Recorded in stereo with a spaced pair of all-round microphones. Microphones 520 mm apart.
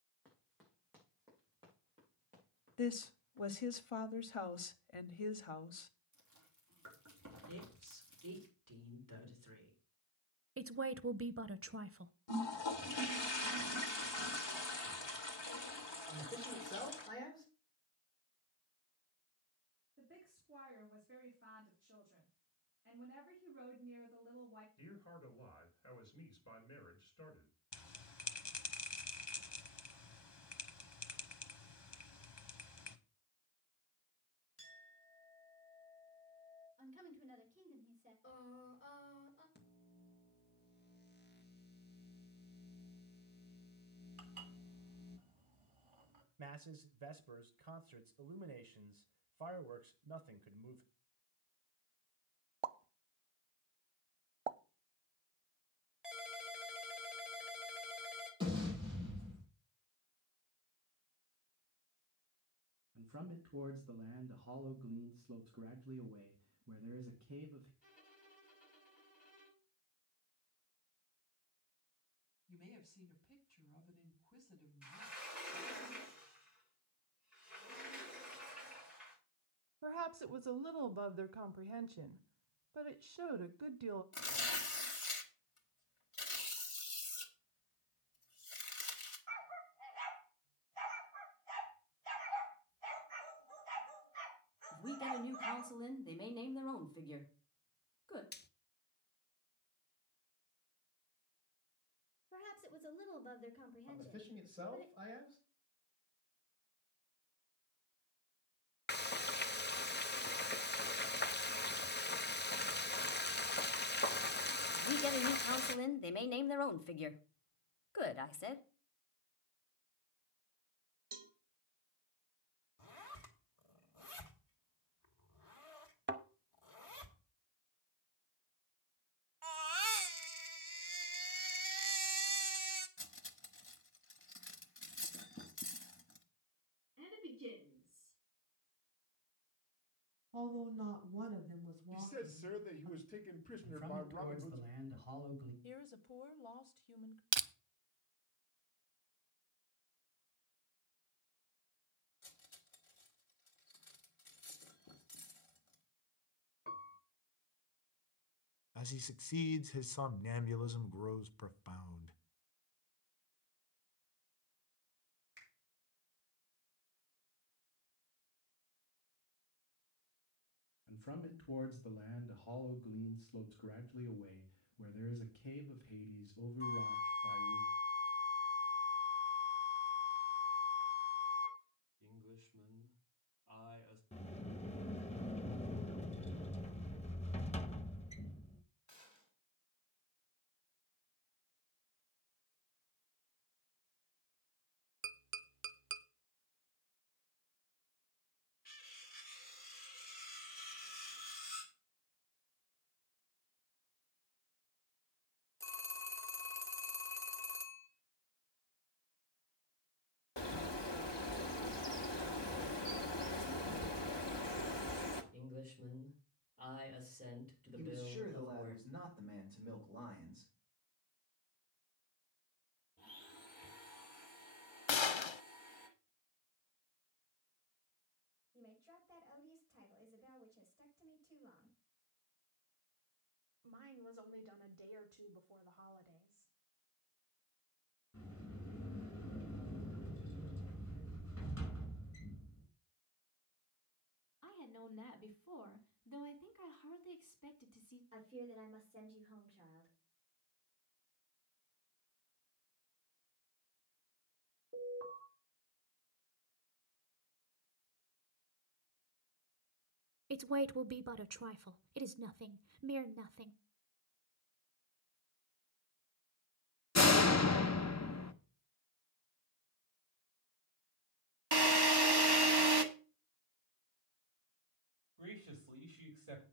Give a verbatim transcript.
This was his father's house and his house. It's eighteen thirty-three. Its weight will be but a trifle. And the fishing itself, I asked? The big squire was very fond of children, and whenever he rode near the little white... Dear heart alive, how his niece by marriage started. On coming to another kingdom, he said, uh, uh, uh. Masses, vespers, concerts, illuminations, fireworks, nothing could move. And from it towards the land, a hollow gleam slopes gradually away, where there is a cave of... You may have seen a picture of an inquisitive man. Perhaps it was a little above their comprehension, but it showed a good deal. If we get a new council in, they may name their own figure. Good. Perhaps it was a little above their comprehension. On the fishing itself, it... I asked? If we get a new council in, they may name their own figure. Good, I said. Although not one of them was walking. He said, sir, that he was taken prisoner by Robin Hood. The land, a hollow gleam. Here is a poor, lost human. As he succeeds, his somnambulism grows profound. And from it towards the land, a hollow gleam slopes gradually away, where there is a cave of Hades overwrought by Englishman, I as Englishman, I assent to the bill. He was sure the lad was not the man to milk lions. You may drop that odious title, Isabel, which has stuck to me too long. Mine was only done a day or two before the holidays. I had known that before, though I think I hardly expected to see... I fear that I must send you home, child. Its weight will be but a trifle. It is nothing, mere nothing. Graciously, she accepted.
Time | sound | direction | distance
0.2 | running footsteps | 5° left (ahead or behind) | 5.5 m
2.8 | a woman speaking | 70° left (ahead or behind) | 0.9 m
6.1 | chewing | 35° right (ahead or behind) | 3.5 m
7.5 | a woman speaking | 35° right (ahead or behind) | 4 m
10.6 | a woman speaking | 25° right (ahead or behind) | 0.6 m
12.3 | a toilet flushing | 55° left (ahead or behind) | 1.6 m
16.1 | a man speaking | 10° left (ahead or behind) | 5.5 m
20.0 | a woman speaking | 20° right (ahead or behind) | 3.5 m
24.8 | a man speaking | 30° left (ahead or behind) | 5 m
27.7 | a bell | 50° left (ahead or behind) | 1.0 m
34.6 | a clink | 25° left (ahead or behind) | 6 m
36.8 | a woman speaking | 15° right (ahead or behind) | 5 m
38.2 | singing | 20° left (ahead or behind) | 5 m
39.5 | a microwave | 20° left (ahead or behind) | 1.8 m
44.2 | dishes clattering | 75° right (ahead or behind) | 1.9 m
46.4 | a man speaking | 70° right (ahead or behind) | 0.9 m
52.6 | a pop | 80° right | 0.6 m
56.0 | a ringtone | centre (ahead or behind) | 3.5 m
58.4 | an explosion | 10° right (ahead or behind) | 7 m
63.0 | a man speaking | 30° right (ahead or behind) | 1.5 m
67.8 | a violin | 15° left (ahead or behind) | 6 m
72.5 | a woman speaking | 20° left (ahead or behind) | 8 m
74.8 | a sliding door | centre (ahead or behind) | 7.5 m
79.8 | a woman speaking | 60° right (ahead or behind) | 0.6 m
84.1 | tearing paper | 70° left (ahead or behind) | 1.7 m
89.3 | a dog barking | 65° right (ahead or behind) | 3 m
94.7 | a woman speaking | 10° left (ahead or behind) | 2.5 m
98.3 | frying | 20° left (ahead or behind) | 0.5 m
102.3 | a woman speaking | 15° left (ahead or behind) | 3 m
103.9 | a man speaking | 10° right (ahead or behind) | 7 m
108.9 | frying | 20° left (ahead or behind) | 0.7 m
114.8 | a woman speaking | 75° left (ahead or behind) | 0.9 m
121.1 | a cowbell | 65° right (ahead or behind) | 1.1 m
122.8 | a zipper | 80° left | 1.6 m
126.1 | a thud | 20° right (ahead or behind) | 0.8 m
129.4 | a baby crying | 65° right (ahead or behind) | 1.0 m
133.0 | cutlery clinking | 25° left (ahead or behind) | 0.9 m
137.0 | a woman speaking | 25° right (ahead or behind) | 3 m
140.3 | a woman speaking | 85° right | 2.5 m
141.9 | a man speaking | 15° left (ahead or behind) | 3 m
143.6 | a man speaking | 80° right | 3.5 m
145.6 | a woman speaking | 65° left (ahead or behind) | 1.2 m
147.3 | crushing | 60° right (ahead or behind) | 0.6 m
152.2 | cutlery clinking | 65° left (ahead or behind) | 1.7 m
156.7 | a piano | 20° left (ahead or behind) | 0.6 m
158.8 | a man speaking | 40° left (ahead or behind) | 0.6 m
165.4 | a finger snap | 20° right (ahead or behind) | 5.5 m
170.9 | a man speaking | 60° left (ahead or behind) | 1.9 m
176.6 | a flute | 65° left (ahead or behind) | 1.7 m
182.0 | a man speaking | 45° right (ahead or behind) | 3.5 m
184.1 | a sliding door | 15° left (ahead or behind) | 0.7 m
188.9 | a gunshot | 35° left (ahead or behind) | 4 m
195.0 | tapping | 70° right (ahead or behind) | 0.6 m
198.7 | cutlery clinking | 15° left (ahead or behind) | 2.5 m
205.6 | a phone ringing | 5° left (ahead or behind) | 1.0 m
210.4 | a bird | 50° left (ahead or behind) | 1.5 m
215.3 | a man speaking | 15° right (ahead or behind) | 5.5 m
217.8 | a man speaking | 15° right (ahead or behind) | 6.5 m
223.0 | a blender | 15° left (ahead or behind) | 6 m
224.9 | a gunshot | 60° left (ahead or behind) | 0.6 m
228.5 | a woman speaking | 5° right (ahead or behind) | 7.5 m
233.6 | a woman speaking | 75° right (ahead or behind) | 1.1 m
238.1 | a sliding door | 30° left (ahead or behind) | 5 m
244.4 | a woman speaking | 35° left (ahead or behind) | 3 m
248.1 | a woman speaking | 10° right (ahead or behind) | 5 m
254.7 | an alarm | 25° right (ahead or behind) | 3 m
260.3 | a woman speaking | 30° right (ahead or behind) | 0.5 m
266.9 | a door slam | 30° left (ahead or behind) | 0.7 m
271.5 | a drill | 50° right (ahead or behind) | 1.3 m
275.2 | a man speaking | 75° right (ahead or behind) | 2.5 m